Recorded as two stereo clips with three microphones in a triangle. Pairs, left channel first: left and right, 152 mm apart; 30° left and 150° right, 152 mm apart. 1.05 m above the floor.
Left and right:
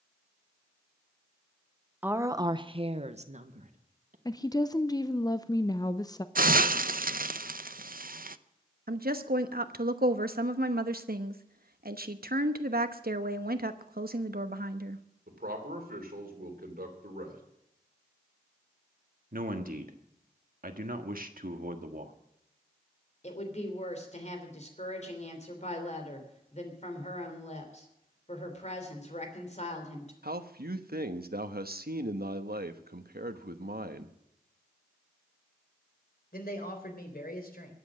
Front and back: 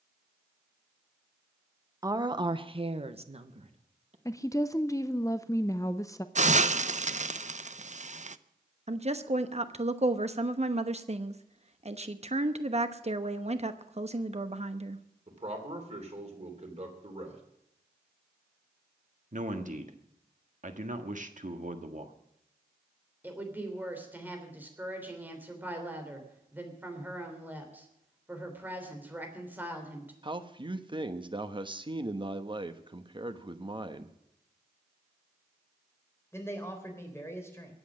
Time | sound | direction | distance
2.0 | a woman speaking | 150° right | 0.7 m
4.2 | a woman speaking | 65° left | 0.5 m
6.3 | a hiss | 110° right | 0.5 m
8.9 | a woman speaking | 105° right | 1.0 m
15.3 | a man speaking | 105° right | 3.5 m
19.3 | a man speaking | 115° right | 1.5 m
23.2 | a woman speaking | 130° left | 3 m
30.2 | a man speaking | 90° right | 1.1 m
36.3 | a man speaking | 105° left | 3.5 m